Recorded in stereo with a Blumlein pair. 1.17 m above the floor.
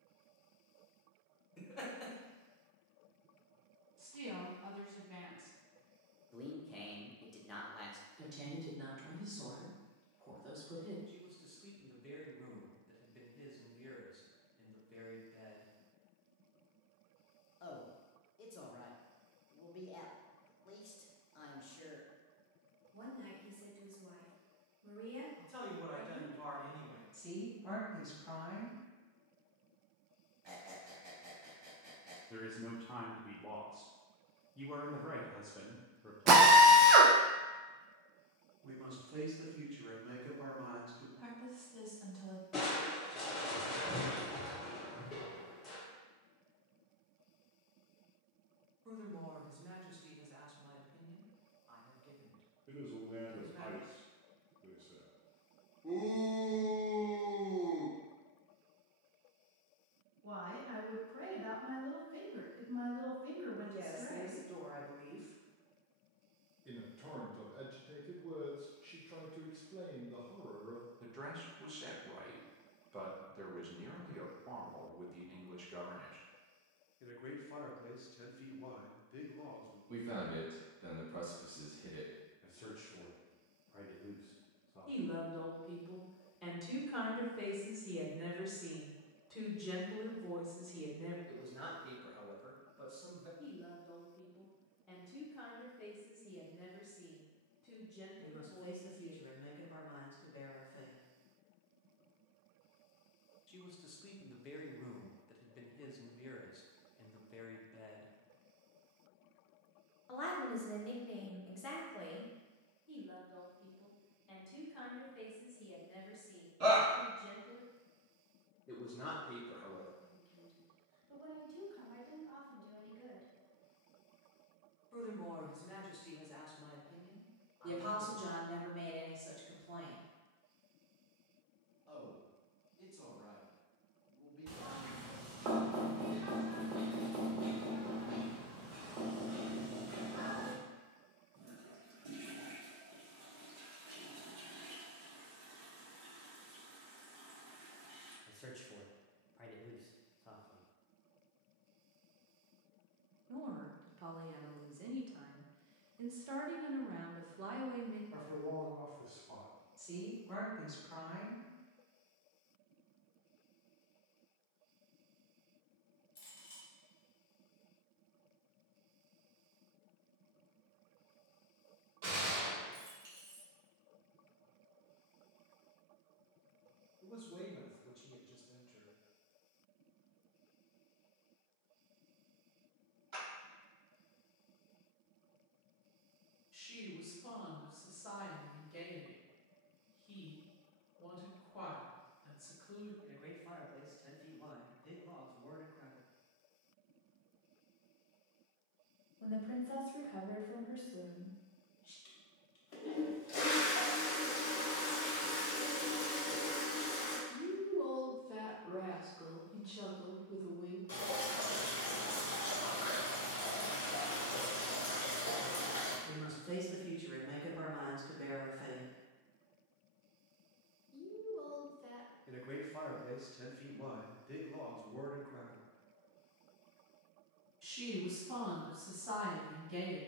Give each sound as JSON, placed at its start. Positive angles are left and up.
{"t": 1.6, "sound": "laughter", "azimuth_deg": 20, "distance_m": 1.4}
{"t": 4.0, "sound": "a woman speaking", "azimuth_deg": -35, "distance_m": 1.8}
{"t": 6.3, "sound": "a man speaking", "azimuth_deg": 15, "distance_m": 0.7}
{"t": 8.2, "sound": "a woman speaking", "azimuth_deg": -20, "distance_m": 1.3}
{"t": 11.1, "sound": "a man speaking", "azimuth_deg": 10, "distance_m": 1.0}
{"t": 17.6, "sound": "a man speaking", "azimuth_deg": 40, "distance_m": 0.6}
{"t": 22.9, "sound": "a woman speaking", "azimuth_deg": -60, "distance_m": 0.9}
{"t": 25.4, "sound": "a man speaking", "azimuth_deg": 5, "distance_m": 1.4}
{"t": 27.1, "sound": "a woman speaking", "azimuth_deg": 20, "distance_m": 1.7}
{"t": 30.4, "sound": "a squeak", "azimuth_deg": -35, "distance_m": 1.8}
{"t": 32.3, "sound": "a man speaking", "azimuth_deg": 10, "distance_m": 0.6}
{"t": 36.3, "sound": "a drill", "azimuth_deg": -35, "distance_m": 0.6}
{"t": 38.6, "sound": "a man speaking", "azimuth_deg": -30, "distance_m": 1.2}
{"t": 41.2, "sound": "a woman speaking", "azimuth_deg": -5, "distance_m": 1.5}
{"t": 42.5, "sound": "crushing", "azimuth_deg": 20, "distance_m": 0.8}
{"t": 48.9, "sound": "a woman speaking", "azimuth_deg": -20, "distance_m": 1.1}
{"t": 52.7, "sound": "a man speaking", "azimuth_deg": -30, "distance_m": 0.6}
{"t": 55.8, "sound": "a shout", "azimuth_deg": 5, "distance_m": 0.7}
{"t": 60.2, "sound": "a woman speaking", "azimuth_deg": -70, "distance_m": 1.1}
{"t": 63.5, "sound": "a woman speaking", "azimuth_deg": -15, "distance_m": 0.9}
{"t": 66.7, "sound": "a man speaking", "azimuth_deg": -5, "distance_m": 0.7}
{"t": 71.0, "sound": "a man speaking", "azimuth_deg": -25, "distance_m": 0.9}
{"t": 77.0, "sound": "a man speaking", "azimuth_deg": 50, "distance_m": 0.6}
{"t": 79.9, "sound": "a man speaking", "azimuth_deg": -70, "distance_m": 1.0}
{"t": 82.4, "sound": "a man speaking", "azimuth_deg": 45, "distance_m": 0.7}
{"t": 84.9, "sound": "a woman speaking", "azimuth_deg": 5, "distance_m": 1.4}
{"t": 91.3, "sound": "a man speaking", "azimuth_deg": -35, "distance_m": 1.8}
{"t": 93.4, "sound": "a woman speaking", "azimuth_deg": 25, "distance_m": 0.7}
{"t": 98.2, "sound": "a man speaking", "azimuth_deg": 70, "distance_m": 0.8}
{"t": 103.5, "sound": "a man speaking", "azimuth_deg": 35, "distance_m": 0.6}
{"t": 110.1, "sound": "a woman speaking", "azimuth_deg": 30, "distance_m": 0.8}
{"t": 112.9, "sound": "a woman speaking", "azimuth_deg": 35, "distance_m": 1.3}
{"t": 116.6, "sound": "a shout", "azimuth_deg": -40, "distance_m": 1.9}
{"t": 118.7, "sound": "a man speaking", "azimuth_deg": 15, "distance_m": 0.8}
{"t": 120.0, "sound": "a woman speaking", "azimuth_deg": -25, "distance_m": 1.6}
{"t": 124.9, "sound": "a woman speaking", "azimuth_deg": 15, "distance_m": 1.2}
{"t": 127.6, "sound": "a woman speaking", "azimuth_deg": -30, "distance_m": 1.3}
{"t": 131.9, "sound": "a man speaking", "azimuth_deg": 5, "distance_m": 1.5}
{"t": 134.5, "sound": "knocking", "azimuth_deg": -30, "distance_m": 1.5}
{"t": 141.3, "sound": "a toilet flushing", "azimuth_deg": -45, "distance_m": 0.8}
{"t": 148.3, "sound": "a man speaking", "azimuth_deg": 20, "distance_m": 0.7}
{"t": 153.3, "sound": "a woman speaking", "azimuth_deg": -50, "distance_m": 0.6}
{"t": 158.1, "sound": "a man speaking", "azimuth_deg": -30, "distance_m": 1.7}
{"t": 159.8, "sound": "a woman speaking", "azimuth_deg": 10, "distance_m": 1.4}
{"t": 166.2, "sound": "a clink", "azimuth_deg": 55, "distance_m": 0.9}
{"t": 172.0, "sound": "a gunshot", "azimuth_deg": -50, "distance_m": 0.9}
{"t": 177.0, "sound": "a man speaking", "azimuth_deg": 25, "distance_m": 1.0}
{"t": 183.1, "sound": "a clap", "azimuth_deg": -45, "distance_m": 1.5}
{"t": 186.5, "sound": "a woman speaking", "azimuth_deg": 25, "distance_m": 1.2}
{"t": 193.0, "sound": "a man speaking", "azimuth_deg": -5, "distance_m": 1.5}
{"t": 199.2, "sound": "a woman speaking", "azimuth_deg": 60, "distance_m": 0.8}
{"t": 202.1, "sound": "a toilet flushing", "azimuth_deg": 45, "distance_m": 0.6}
{"t": 207.3, "sound": "a woman speaking", "azimuth_deg": 15, "distance_m": 1.5}
{"t": 210.9, "sound": "dripping", "azimuth_deg": 70, "distance_m": 0.8}
{"t": 216.1, "sound": "a man speaking", "azimuth_deg": 5, "distance_m": 1.4}
{"t": 220.9, "sound": "a woman speaking", "azimuth_deg": 0, "distance_m": 1.1}
{"t": 222.3, "sound": "a man speaking", "azimuth_deg": 10, "distance_m": 0.9}
{"t": 227.6, "sound": "a woman speaking", "azimuth_deg": -10, "distance_m": 1.6}